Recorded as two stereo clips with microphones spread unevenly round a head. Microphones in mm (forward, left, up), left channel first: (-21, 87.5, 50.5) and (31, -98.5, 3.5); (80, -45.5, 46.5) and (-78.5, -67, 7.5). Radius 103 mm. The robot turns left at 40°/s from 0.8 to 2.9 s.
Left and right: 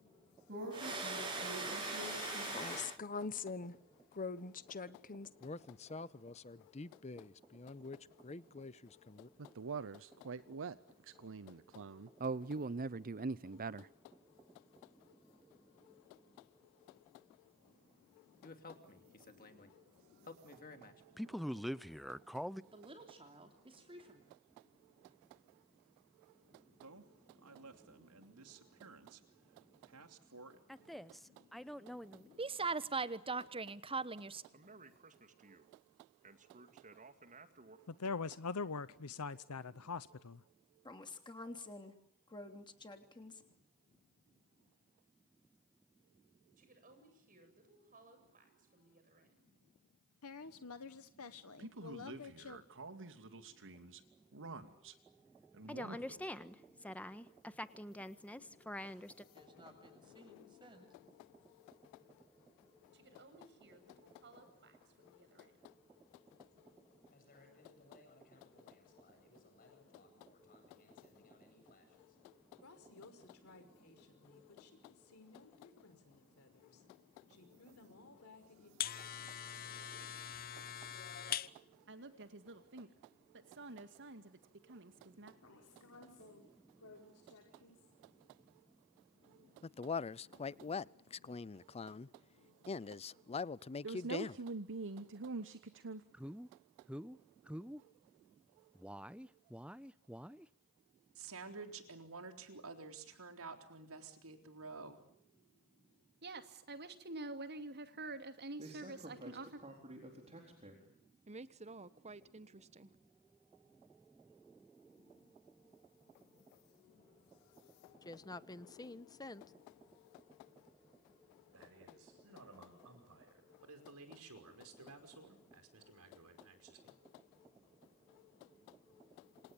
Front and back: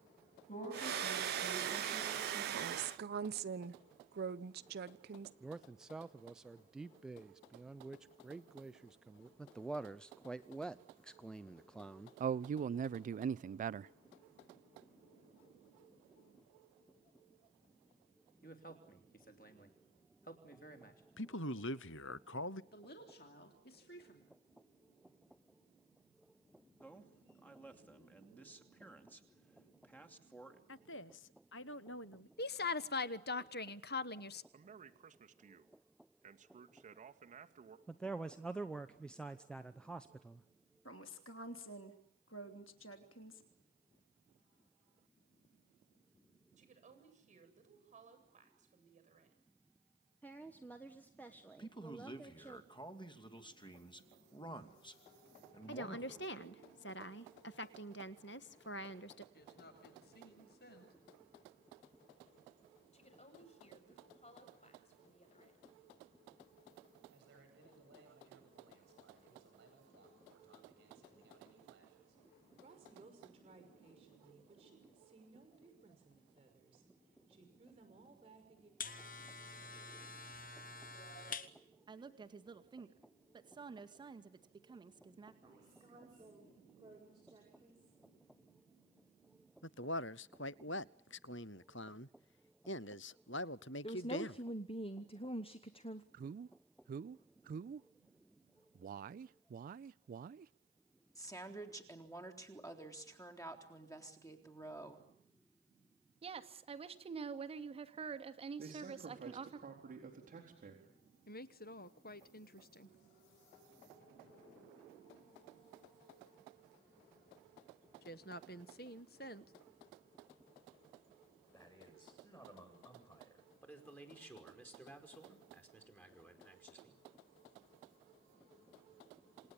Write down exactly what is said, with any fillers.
Wisconsin, groaned Judkins. North and south of us are deep bays, beyond which great glaciers come. But the water's quite wet, exclaimed the clown. Oh, you will never do anything better. You have helped me, he said lamely. Helped me very much. People who live here are called the... The little child is free from it. So, I left them, and this appearance passed for... At this, I don't know in the... Be satisfied with doctoring and coddling your... A Merry Christmas to you. And Scrooge said often afterward... But there was other work besides that at the hospital. From Wisconsin, groaned Judkins. Parents, mothers especially. People who live here call these little streams runs. I don't understand, said I, affecting denseness, for I understood. It's not been seen since. She could only hear little hollow quacks from the other end. As there had been a delay on account of the landslide, it was eleven o'clock before Tom began sending out any flashes. Rosie also tried patiently, but she could see no difference in the feathers. She threw them all back at him. I looked at his little finger, but saw no signs of its becoming schismatimous. But the water's quite wet, exclaimed the clown, and is liable to make you damp. There was no human being to whom she could turn... Who? Who? Who? Why? Why? Why? Sandridge and one or two others turned out to investigate the row. Yes, I wish to know whether you have heard of any they service I can offer... the property of the taxpayer. It makes it all quite interesting. She has not been seen since. That is, not among umpire. But is the lady sure, Mister Vavasor? Asked Mister Magloire anxiously.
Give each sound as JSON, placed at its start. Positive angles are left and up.
{"t": 0.5, "sound": "a woman speaking", "azimuth_deg": -30, "distance_m": 10.0}
{"t": 2.5, "sound": "a woman speaking", "azimuth_deg": 170, "distance_m": 1.2}
{"t": 5.4, "sound": "a man speaking", "azimuth_deg": 85, "distance_m": 0.7}
{"t": 9.4, "sound": "a man speaking", "azimuth_deg": -80, "distance_m": 0.8}
{"t": 12.2, "sound": "a man speaking", "azimuth_deg": -125, "distance_m": 0.6}
{"t": 18.4, "sound": "a man speaking", "azimuth_deg": 60, "distance_m": 3.0}
{"t": 21.2, "sound": "a man speaking", "azimuth_deg": 15, "distance_m": 0.8}
{"t": 22.7, "sound": "a woman speaking", "azimuth_deg": -5, "distance_m": 3.0}
{"t": 26.8, "sound": "a man speaking", "azimuth_deg": -70, "distance_m": 2.5}
{"t": 30.7, "sound": "a woman speaking", "azimuth_deg": 15, "distance_m": 1.0}
{"t": 32.4, "sound": "a woman speaking", "azimuth_deg": -10, "distance_m": 1.1}
{"t": 34.5, "sound": "a man speaking", "azimuth_deg": -130, "distance_m": 2.5}
{"t": 37.9, "sound": "a man speaking", "azimuth_deg": 90, "distance_m": 0.8}
{"t": 40.9, "sound": "a woman speaking", "azimuth_deg": 35, "distance_m": 3.0}
{"t": 46.6, "sound": "a woman speaking", "azimuth_deg": -125, "distance_m": 8.0}
{"t": 50.2, "sound": "a woman speaking", "azimuth_deg": 90, "distance_m": 1.3}
{"t": 51.6, "sound": "a man speaking", "azimuth_deg": -55, "distance_m": 3.0}
{"t": 55.7, "sound": "a woman speaking", "azimuth_deg": 25, "distance_m": 1.3}
{"t": 59.3, "sound": "a woman speaking", "azimuth_deg": -5, "distance_m": 8.0}
{"t": 62.9, "sound": "a woman speaking", "azimuth_deg": -40, "distance_m": 7.0}
{"t": 67.1, "sound": "a man speaking", "azimuth_deg": 150, "distance_m": 9.0}
{"t": 72.6, "sound": "a woman speaking", "azimuth_deg": 120, "distance_m": 6.0}
{"t": 78.8, "sound": "a buzzer", "azimuth_deg": 60, "distance_m": 0.8}
{"t": 81.9, "sound": "a woman speaking", "azimuth_deg": -105, "distance_m": 2.0}
{"t": 85.4, "sound": "a woman speaking", "azimuth_deg": 115, "distance_m": 6.0}
{"t": 89.6, "sound": "a man speaking", "azimuth_deg": 40, "distance_m": 0.5}
{"t": 93.8, "sound": "a woman speaking", "azimuth_deg": -50, "distance_m": 1.2}
{"t": 96.1, "sound": "a man speaking", "azimuth_deg": 180, "distance_m": 0.5}
{"t": 101.2, "sound": "a woman speaking", "azimuth_deg": -60, "distance_m": 4.0}
{"t": 106.2, "sound": "a woman speaking", "azimuth_deg": -115, "distance_m": 2.5}
{"t": 108.6, "sound": "a man speaking", "azimuth_deg": -135, "distance_m": 4.0}
{"t": 111.3, "sound": "a woman speaking", "azimuth_deg": -15, "distance_m": 1.1}
{"t": 118.0, "sound": "a woman speaking", "azimuth_deg": 40, "distance_m": 0.9}
{"t": 121.5, "sound": "a man speaking", "azimuth_deg": -65, "distance_m": 7.5}
{"t": 123.6, "sound": "a man speaking", "azimuth_deg": -70, "distance_m": 5.5}